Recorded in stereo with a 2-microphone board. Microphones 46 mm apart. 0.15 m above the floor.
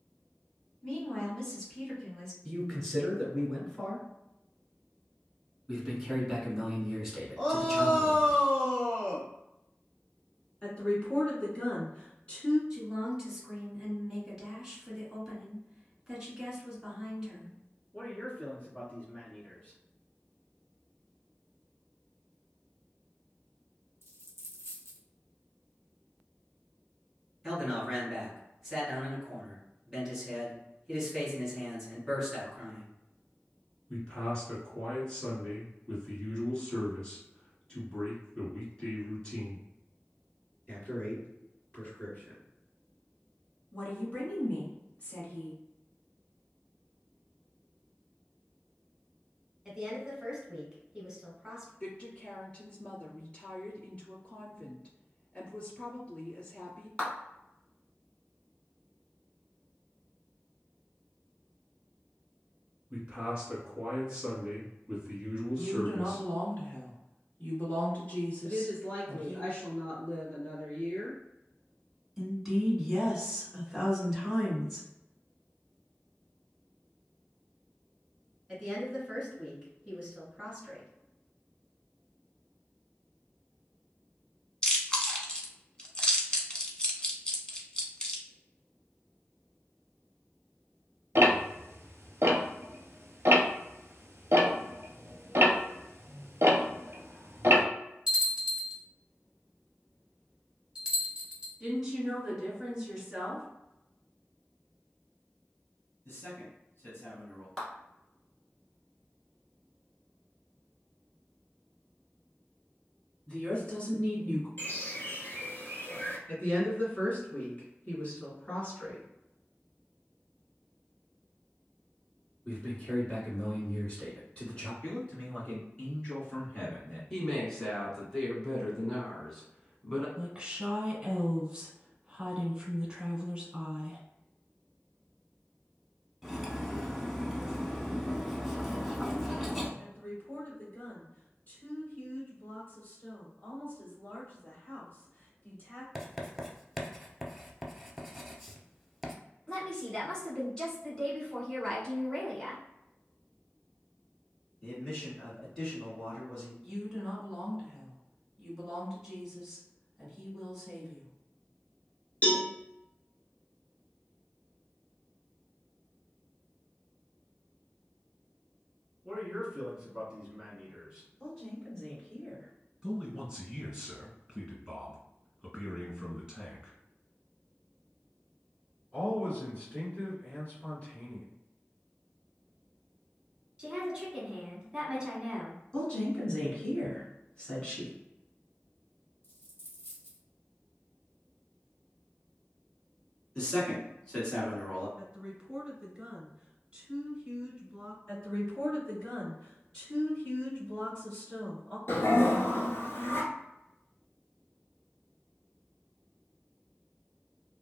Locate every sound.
0.8 s a woman speaking: 20° left (ahead or behind), 1.3 m; by 2.4 s 5° left (ahead or behind), 1.7 m
2.5 s a man speaking: 5° left (ahead or behind), 1.0 m
5.7 s a man speaking: 5° right (ahead or behind), 1.3 m
7.4 s a shout: 10° left (ahead or behind), 1.8 m
10.6 s a woman speaking: 25° left (ahead or behind), 1.4 m
12.7 s a woman speaking: 10° right (ahead or behind), 1.5 m
17.9 s a man speaking: 30° left (ahead or behind), 1.5 m
24.0 s a dropped coin: 75° left (ahead or behind), 1.0 m
27.4 s a man speaking: 5° right (ahead or behind), 1.7 m
33.9 s a man speaking: 20° left (ahead or behind), 1.6 m
40.7 s a man speaking: 25° left (ahead or behind), 1.9 m
43.7 s a woman speaking: 35° left (ahead or behind), 1.6 m
49.6 s a woman speaking: 15° right (ahead or behind), 1.0 m
51.8 s a woman speaking: 20° left (ahead or behind), 1.6 m
57.0 s a clap: 25° left (ahead or behind), 1.1 m
62.9 s a man speaking: 10° right (ahead or behind), 1.7 m
65.6 s a woman speaking: 35° left (ahead or behind), 1.7 m
68.4 s a woman speaking: 30° left (ahead or behind), 1.9 m
72.2 s a woman speaking: 5° right (ahead or behind), 1.1 m
78.5 s a woman speaking: 5° right (ahead or behind), 1.9 m
84.6 s chewing: 20° left (ahead or behind), 0.6 m
91.2 s ticking: 70° right (ahead or behind), 0.5 m
98.1 s a bell: 10° right (ahead or behind), 1.9 m
101.6 s a woman speaking: 10° right (ahead or behind), 1.5 m
106.0 s a man speaking: 50° left (ahead or behind), 1.6 m
107.6 s a clap: 10° left (ahead or behind), 1.2 m
113.3 s a woman speaking: 25° left (ahead or behind), 1.6 m
114.6 s a bird: 50° left (ahead or behind), 1.0 m
116.3 s a woman speaking: 35° left (ahead or behind), 1.9 m
122.5 s a man speaking: 25° left (ahead or behind), 1.9 m
124.8 s a man speaking: 25° left (ahead or behind), 1.7 m
127.1 s a woman speaking: 10° left (ahead or behind), 1.2 m
130.2 s a woman speaking: 20° right (ahead or behind), 1.3 m
136.2 s cutlery clinking: 5° right (ahead or behind), 0.6 m
139.8 s a woman speaking: 40° left (ahead or behind), 1.5 m
145.9 s writing: 5° right (ahead or behind), 0.6 m
149.5 s a woman speaking: 20° left (ahead or behind), 1.0 m
154.6 s a man speaking: 10° left (ahead or behind), 1.5 m
156.6 s a woman speaking: 5° right (ahead or behind), 1.1 m
162.2 s a cowbell: 35° left (ahead or behind), 0.9 m
169.0 s a man speaking: 15° right (ahead or behind), 1.6 m
171.2 s a woman speaking: 20° left (ahead or behind), 1.6 m
172.8 s a man speaking: 15° right (ahead or behind), 1.6 m
178.9 s a man speaking: 20° left (ahead or behind), 2.0 m
183.6 s a woman speaking: 20° right (ahead or behind), 1.1 m
185.7 s a woman speaking: 20° left (ahead or behind), 1.3 m
189.2 s a dropped coin: 50° left (ahead or behind), 1.4 m
193.3 s a man speaking: 15° left (ahead or behind), 1.5 m
195.0 s a woman speaking: 20° right (ahead or behind), 1.2 m
198.1 s a woman speaking: 15° left (ahead or behind), 2.0 m
201.9 s a toilet flushing: 65° left (ahead or behind), 0.8 m